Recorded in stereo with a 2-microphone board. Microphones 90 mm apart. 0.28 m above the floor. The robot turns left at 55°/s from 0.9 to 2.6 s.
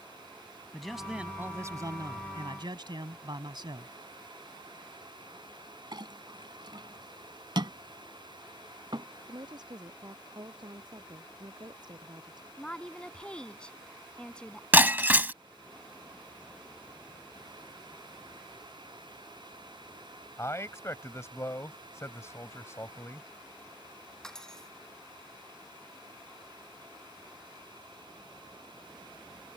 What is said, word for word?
But just then, all this was unknown, and I judged him by myself. The Major's visit left old John Sedgwick in a great state of agitation. Not even a page answered that. I expected this blow, said the soldier sulkily.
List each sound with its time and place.
0.7 s a man speaking: straight ahead; by 3.9 s 90° right
5.9 s a clink: 60° right (ahead or behind)
9.3 s a woman speaking: 50° right (ahead or behind)
12.6 s a woman speaking: 10° left (ahead or behind)
14.7 s breaking glass: 20° right (ahead or behind)
20.4 s a man speaking: 30° left (ahead or behind)
24.2 s cutlery clinking: 5° left (ahead or behind)